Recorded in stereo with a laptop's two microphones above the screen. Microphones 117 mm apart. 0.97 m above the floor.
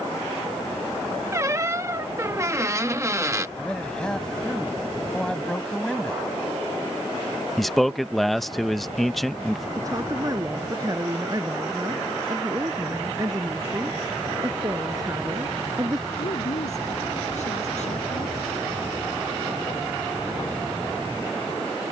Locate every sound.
1.3 s a squeak: 25° right (ahead or behind)
3.6 s a man speaking: 5° left (ahead or behind)
7.6 s a man speaking: centre (ahead or behind)
9.8 s a woman speaking: 30° right (ahead or behind)
16.2 s a woman speaking: 80° left